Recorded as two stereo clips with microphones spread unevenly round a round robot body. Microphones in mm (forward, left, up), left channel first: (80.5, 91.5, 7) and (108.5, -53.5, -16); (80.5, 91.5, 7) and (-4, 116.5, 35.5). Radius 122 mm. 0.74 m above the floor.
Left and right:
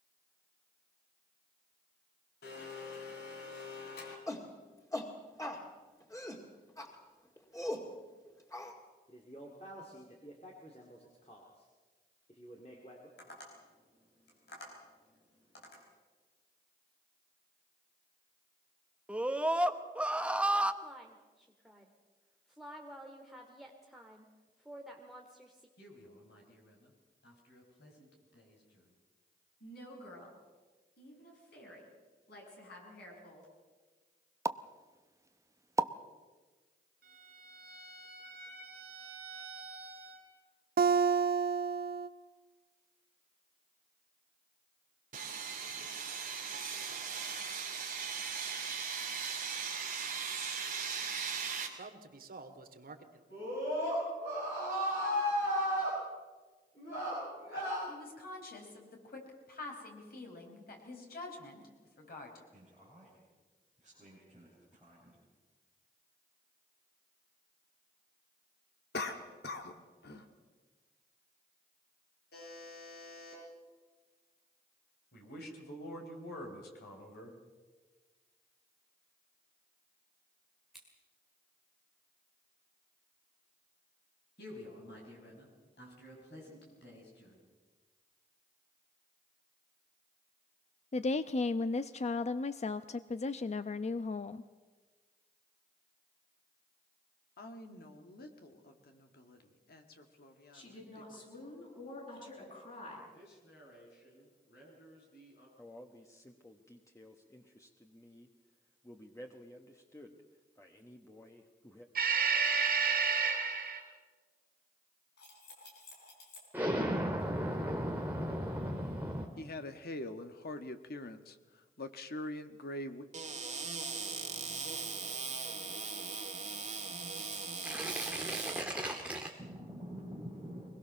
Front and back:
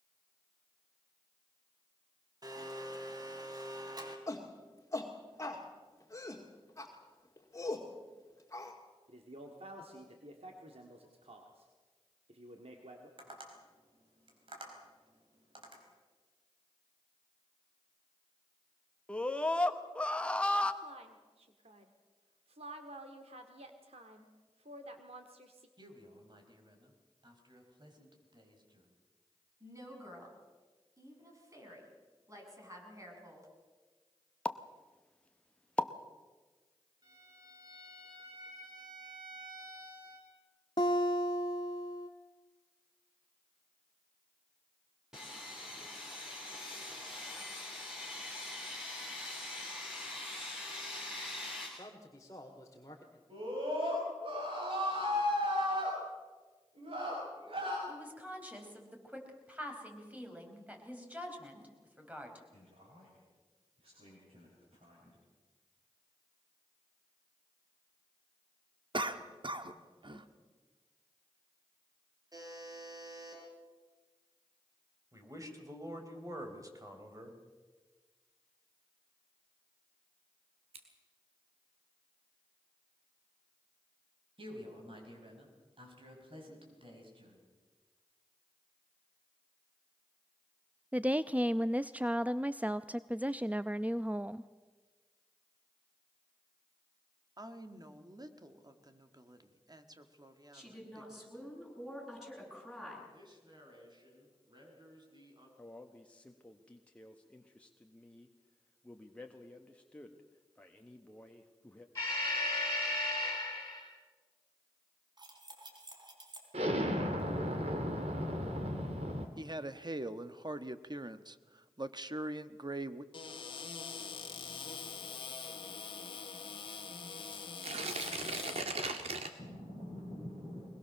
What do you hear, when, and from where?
2.4 s a blender: 120° left, 3 m
4.3 s a shout: 30° left, 2 m
9.1 s a man speaking: 170° left, 1.9 m
13.2 s tapping: 145° left, 4.5 m
19.1 s a scream: 20° right, 1.1 m
20.8 s a woman speaking: 165° right, 1.8 m
25.8 s a man speaking: 130° left, 4.5 m
29.6 s a woman speaking: 110° left, 7 m
34.5 s a pop: 45° right, 0.7 m
37.0 s a violin: 130° right, 2.0 m
40.8 s a guitar: 75° right, 1.0 m
45.1 s sawing: 105° right, 2.5 m
51.8 s a man speaking: 80° right, 2 m
53.3 s a scream: 155° left, 6 m
57.9 s a woman speaking: 90° left, 5 m
62.5 s a man speaking: 165° right, 4.5 m
68.9 s a cough: 135° left, 1.5 m
72.3 s a buzzer: 120° left, 8 m
75.1 s a man speaking: 110° left, 4 m
80.7 s scissors: 170° right, 1.8 m
84.4 s a man speaking: 145° left, 5.5 m
90.9 s a woman speaking: 75° left, 0.5 m
97.4 s a woman speaking: 115° left, 2.0 m
100.5 s a woman speaking: 75° left, 9.5 m
103.1 s a man speaking: 130° left, 6.5 m
105.6 s a man speaking: 30° left, 1.4 m
112.0 s an alarm: 80° right, 4.5 m
115.2 s cutlery clinking: 130° left, 4 m
116.5 s an explosion: 160° right, 1.4 m
119.4 s a man speaking: 120° left, 1.1 m
123.1 s a cupboard door: 45° right, 1.7 m
127.6 s tearing paper: 165° right, 1.0 m
129.4 s breathing: 165° right, 5 m